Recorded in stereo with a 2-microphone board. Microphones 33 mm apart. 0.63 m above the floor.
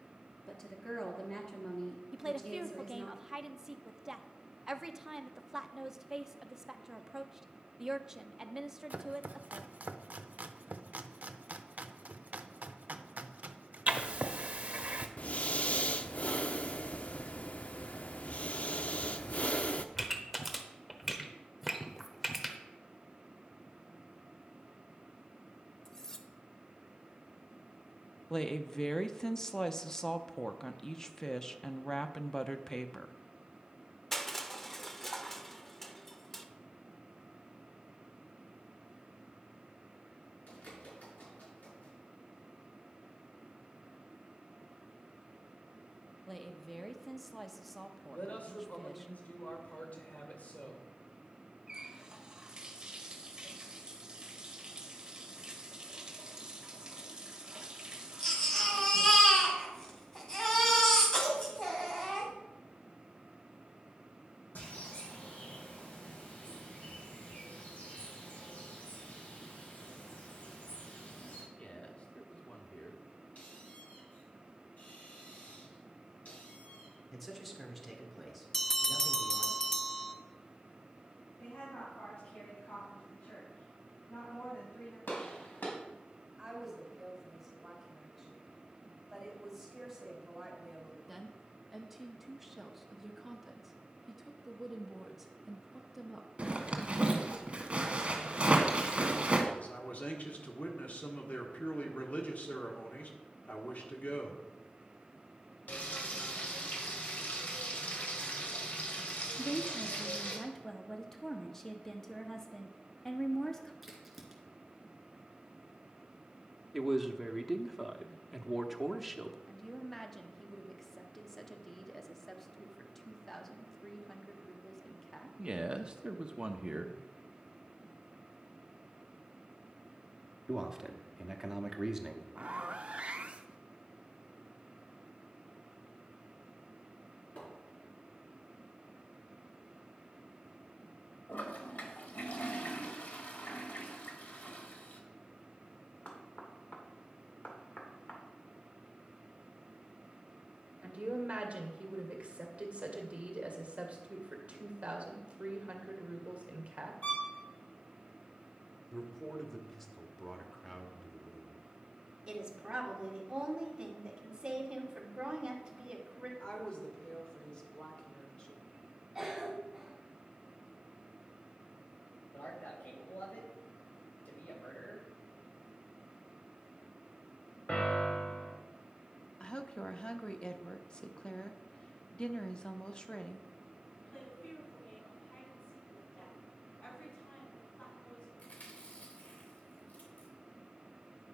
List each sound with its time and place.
0.5 s a woman speaking: 25° left (ahead or behind), 1.0 m
2.1 s a woman speaking: 15° right (ahead or behind), 0.5 m
8.9 s chopping: 55° right (ahead or behind), 0.5 m
13.9 s writing: 55° right (ahead or behind), 0.8 m
15.2 s breathing: 55° left (ahead or behind), 0.5 m
19.9 s a pop: 5° left (ahead or behind), 1.1 m
25.9 s cutlery clinking: 15° left (ahead or behind), 0.6 m
28.3 s a woman speaking: 20° left (ahead or behind), 0.5 m
34.1 s crushing: 15° left (ahead or behind), 0.6 m
40.5 s a bird: 65° left (ahead or behind), 5.5 m
46.3 s a woman speaking: centre (ahead or behind), 0.7 m
48.1 s a man speaking: 50° left (ahead or behind), 2 m
51.7 s a running tap: 20° right (ahead or behind), 1.6 m
58.2 s a baby crying: 25° left (ahead or behind), 3 m
64.5 s a bird: 65° left (ahead or behind), 5 m
71.5 s a man speaking: 40° left (ahead or behind), 1.3 m
73.3 s a squeak: 60° left (ahead or behind), 5.5 m
77.1 s a man speaking: 10° left (ahead or behind), 2 m
78.5 s a bell: 10° left (ahead or behind), 0.7 m
81.4 s a woman speaking: 80° left, 4.5 m
85.1 s a gunshot: 80° left, 3 m
86.4 s a woman speaking: centre (ahead or behind), 4.5 m
91.1 s a woman speaking: 5° right (ahead or behind), 0.8 m
96.4 s a zipper: 35° right (ahead or behind), 1.4 m
99.5 s a man speaking: 55° left (ahead or behind), 1.6 m
105.7 s frying: 65° left (ahead or behind), 2 m
109.4 s a woman speaking: 15° left (ahead or behind), 1.1 m
113.8 s a crack: centre (ahead or behind), 2.5 m
116.7 s a man speaking: 5° right (ahead or behind), 0.8 m
119.5 s a woman speaking: 15° left (ahead or behind), 0.9 m
125.4 s a man speaking: 30° right (ahead or behind), 0.6 m
130.5 s a man speaking: 15° right (ahead or behind), 0.9 m
132.3 s a zipper: 45° right (ahead or behind), 0.5 m
137.3 s a splash: 55° left (ahead or behind), 4.5 m
141.3 s a toilet flushing: 70° left (ahead or behind), 1.5 m
146.1 s knocking: 60° left (ahead or behind), 1.9 m
150.8 s a woman speaking: 40° right (ahead or behind), 1.8 m
157.0 s a violin: 50° left (ahead or behind), 2.5 m
158.9 s a man speaking: 5° left (ahead or behind), 1.3 m
162.3 s a woman speaking: 25° right (ahead or behind), 1.9 m
166.4 s a woman speaking: 40° left (ahead or behind), 2 m
169.2 s a cough: 5° right (ahead or behind), 4 m
172.3 s a man speaking: 75° left (ahead or behind), 3 m
177.7 s a piano: 50° left (ahead or behind), 2 m
179.4 s a woman speaking: 30° left (ahead or behind), 0.8 m
184.0 s a woman speaking: 60° left (ahead or behind), 5 m
188.4 s chewing: 55° left (ahead or behind), 2.5 m